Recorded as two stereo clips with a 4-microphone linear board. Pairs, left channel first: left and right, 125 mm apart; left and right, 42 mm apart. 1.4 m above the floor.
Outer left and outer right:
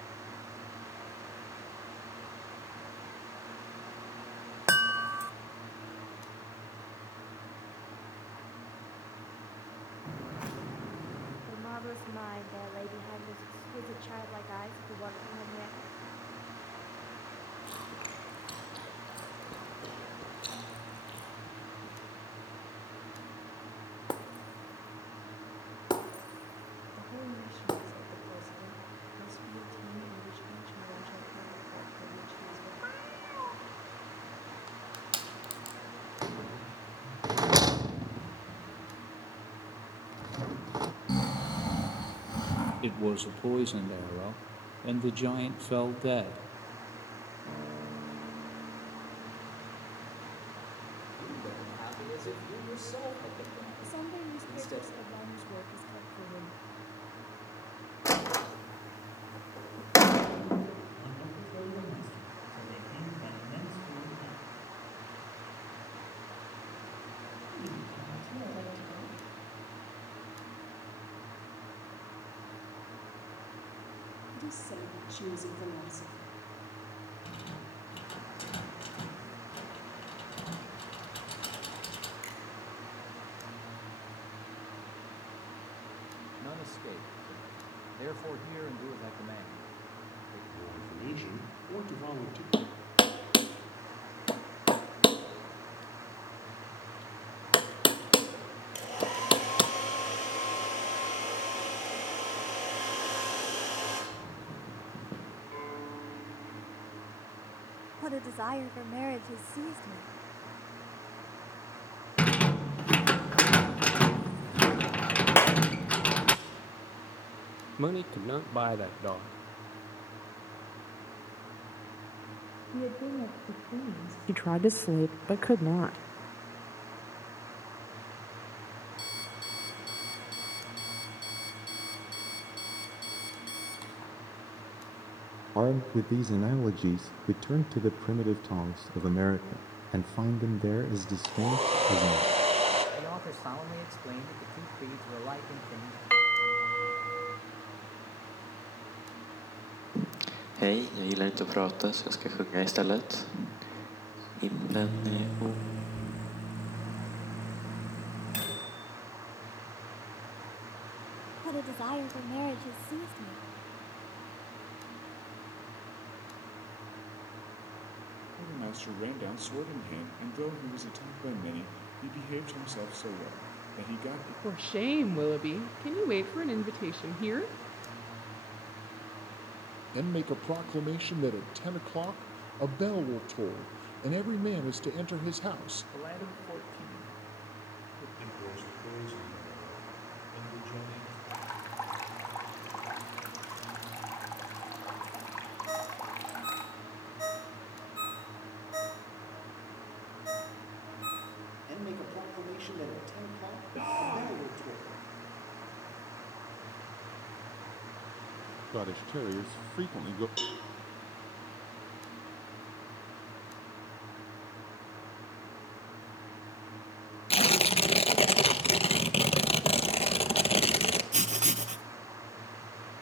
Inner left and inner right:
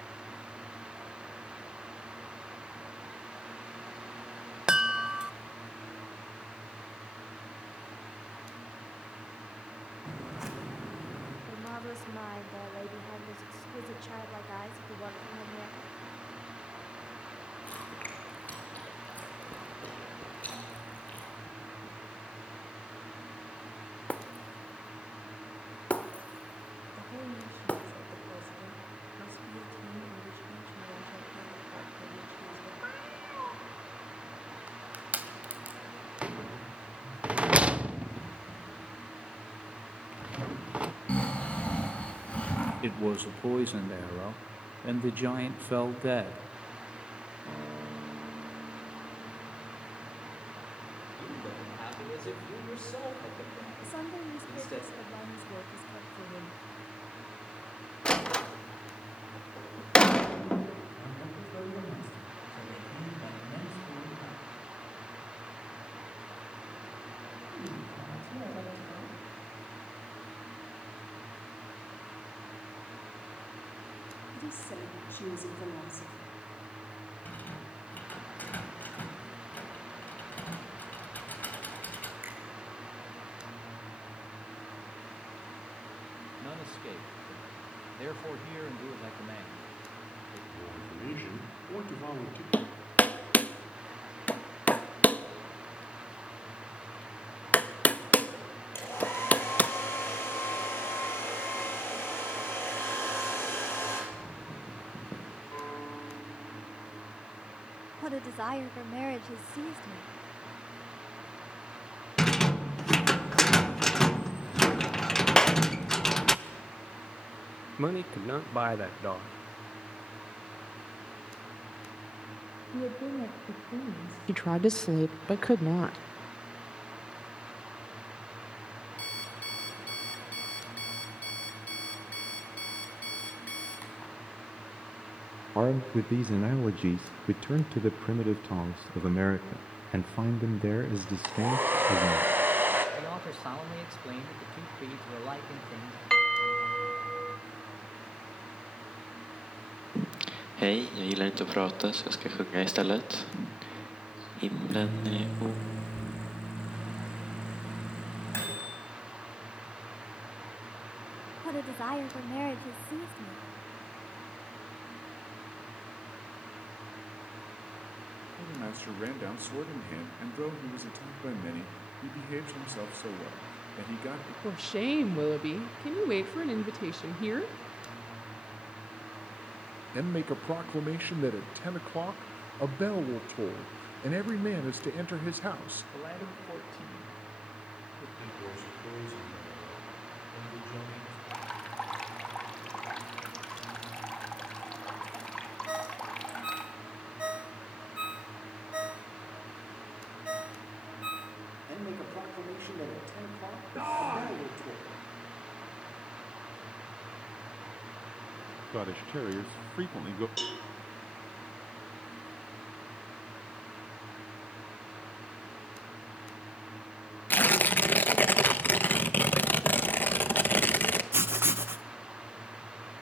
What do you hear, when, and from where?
4.7 s a chime: 20° right (ahead or behind), 0.9 m
10.1 s footsteps: 10° right (ahead or behind), 4.5 m; by 11.4 s 5° right (ahead or behind), 6 m
11.5 s a woman speaking: 10° left (ahead or behind), 1.6 m
17.6 s chewing: 40° left (ahead or behind), 5 m
24.1 s breaking glass: 35° left (ahead or behind), 1.3 m
26.9 s a woman speaking: 60° right (ahead or behind), 3 m
32.8 s a cat meowing: 15° right (ahead or behind), 2.5 m
34.7 s crushing: 45° right (ahead or behind), 1.9 m
36.2 s a rattle: 30° right (ahead or behind), 0.5 m
41.1 s snoring: 35° left (ahead or behind), 4 m
42.8 s a man speaking: 50° right (ahead or behind), 1.2 m
47.5 s a guitar: 70° right (ahead or behind), 9 m
51.2 s a man speaking: 30° left (ahead or behind), 4.5 m
53.8 s a woman speaking: 60° left (ahead or behind), 1.5 m
58.0 s a door slam: 25° left (ahead or behind), 1.5 m
60.8 s a man speaking: 85° left, 7 m
67.5 s a woman speaking: 85° right, 9 m
74.3 s a woman speaking: 65° left (ahead or behind), 3.5 m
77.2 s a rattle: 45° left (ahead or behind), 2.5 m
82.2 s a finger snap: 60° right (ahead or behind), 7.5 m
86.4 s a man speaking: 25° right (ahead or behind), 1.6 m
90.5 s a man speaking: 50° left (ahead or behind), 3.5 m
92.5 s hammering: 40° left (ahead or behind), 0.8 m
98.8 s a hair dryer: 80° left, 8 m
104.1 s footsteps: 45° left (ahead or behind), 8 m
105.5 s a piano: 75° left (ahead or behind), 8 m
108.0 s a woman speaking: 20° right (ahead or behind), 0.6 m
112.2 s a rattle: 10° left (ahead or behind), 0.8 m
115.4 s a clap: 20° left (ahead or behind), 0.6 m
117.8 s a man speaking: 45° right (ahead or behind), 0.6 m
122.7 s a woman speaking: 55° left (ahead or behind), 2.5 m
124.3 s a woman speaking: 15° left (ahead or behind), 0.5 m
129.0 s an alarm clock: 40° left (ahead or behind), 4.5 m
135.6 s a man speaking: 35° right (ahead or behind), 0.6 m
141.2 s a hair dryer: 55° right (ahead or behind), 2.5 m
142.9 s a man speaking: 25° right (ahead or behind), 1.7 m
146.1 s a bell: 15° left (ahead or behind), 2.5 m
149.9 s singing: 25° right (ahead or behind), 1.1 m
154.5 s a microwave: 80° left, 8 m
161.4 s a woman speaking: 45° left (ahead or behind), 0.7 m
168.4 s a man speaking: 60° right (ahead or behind), 1.9 m
174.4 s a woman speaking: 10° right (ahead or behind), 0.8 m
179.9 s a man speaking: 50° right (ahead or behind), 0.9 m
185.9 s a man speaking: 15° left (ahead or behind), 2.5 m
188.2 s a man speaking: 90° left, 6 m
191.3 s dripping: 25° left (ahead or behind), 2.5 m
195.7 s a ringtone: 30° right (ahead or behind), 0.7 m
201.7 s a man speaking: 80° right, 3.5 m
203.7 s a shout: 80° right, 1.8 m
208.7 s a man speaking: 40° right (ahead or behind), 0.6 m
210.4 s a cowbell: 5° left (ahead or behind), 2.5 m
217.3 s tearing paper: 50° left (ahead or behind), 1.0 m
221.1 s writing: 70° right (ahead or behind), 1.0 m